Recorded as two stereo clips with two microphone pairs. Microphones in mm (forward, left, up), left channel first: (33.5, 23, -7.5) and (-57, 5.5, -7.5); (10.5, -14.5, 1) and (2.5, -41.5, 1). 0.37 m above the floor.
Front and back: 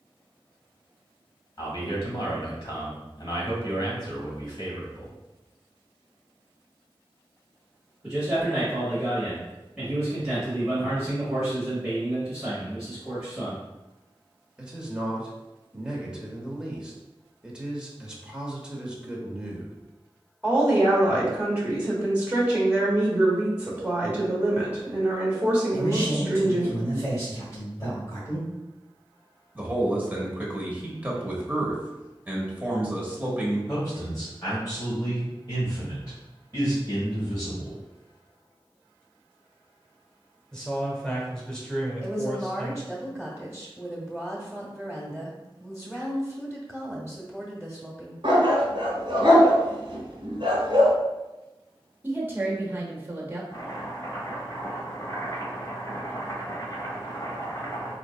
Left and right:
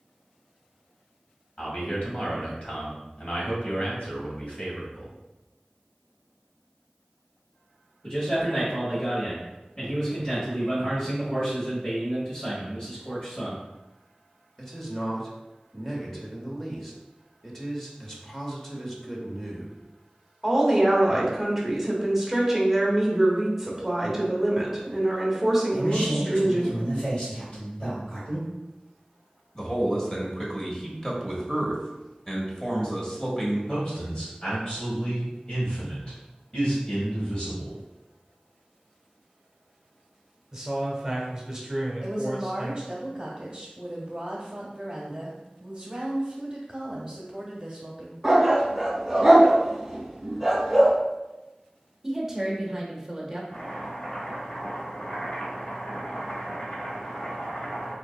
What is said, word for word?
I'll be here tomorrow night, Tom, and I hope your answer will be favorable. But just after nightfall they got in, and he was content to leave unharnessing the horses and baiting them to Simon, Missus Quark's son. It is not negative in the least. It is as positive as good news. All the Allied countries have been stretching their meager wheat supply to the limit and are enforcing a most stringent... in the face, Captain Baumgarten. The hole is then quickly heaped up with earth and forms a sloping... Substance absolutely infinite is indivisible. The solid fact was bestrewn with... It was a large double cottage with a broad front veranda whose round fluted columns supported the sloping... He had tarried behind in Philadelphia.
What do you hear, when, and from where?
1.6 s a man speaking: 45° left, 1.8 m
8.0 s a man speaking: 115° left, 1.3 m
14.6 s a man speaking: 125° left, 0.9 m
20.4 s a woman speaking: 165° left, 1.2 m
25.7 s a man speaking: 50° left, 1.8 m
29.6 s a man speaking: 130° left, 1.1 m
33.7 s a man speaking: 50° left, 1.9 m
40.5 s a man speaking: 65° right, 1.0 m
42.0 s a woman speaking: 85° right, 1.1 m
48.2 s a dog barking: 165° left, 1.1 m
52.0 s a woman speaking: 170° right, 0.8 m
53.5 s chopping: 60° left, 1.2 m